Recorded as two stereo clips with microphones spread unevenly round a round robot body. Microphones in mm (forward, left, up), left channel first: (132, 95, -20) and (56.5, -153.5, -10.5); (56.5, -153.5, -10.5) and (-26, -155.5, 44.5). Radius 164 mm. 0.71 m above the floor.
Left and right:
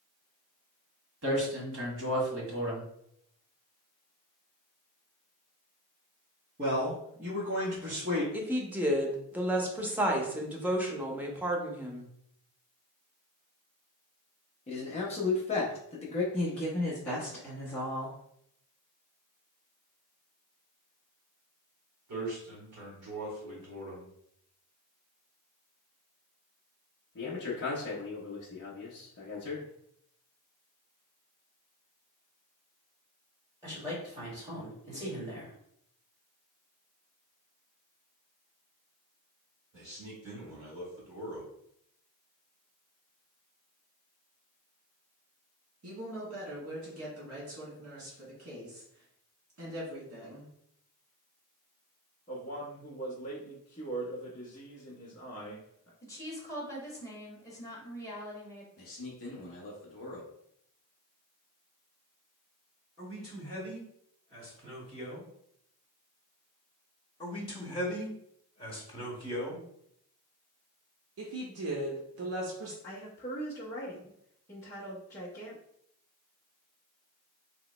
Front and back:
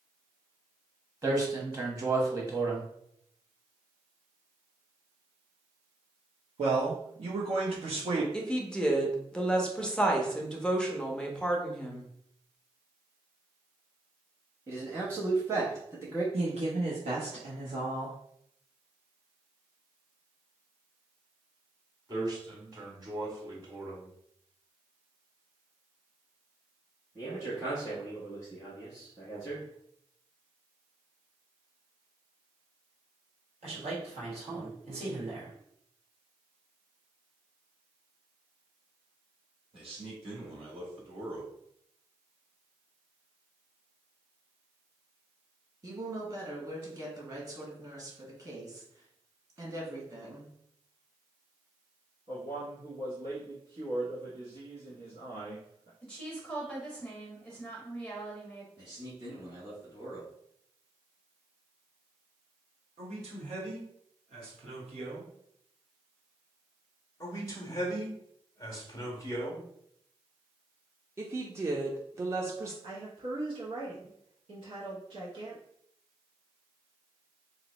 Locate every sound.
1.2 s a man speaking: 100° right, 1.4 m
6.6 s a man speaking: 160° right, 0.7 m
8.3 s a woman speaking: 25° right, 0.7 m
14.7 s a man speaking: 80° left, 0.6 m
16.3 s a woman speaking: 155° left, 0.7 m
22.1 s a man speaking: 120° right, 1.7 m
27.1 s a man speaking: 75° left, 0.5 m
33.6 s a man speaking: straight behind, 1.4 m
39.7 s a man speaking: 155° right, 1.8 m
45.8 s a woman speaking: 105° right, 1.6 m
52.3 s a man speaking: 130° left, 0.7 m
56.0 s a woman speaking: 5° left, 1.1 m
58.8 s a man speaking: 95° left, 0.8 m
63.0 s a man speaking: 175° right, 1.2 m
67.2 s a man speaking: 5° left, 0.8 m
71.2 s a woman speaking: 95° right, 0.7 m
72.8 s a woman speaking: 140° left, 0.7 m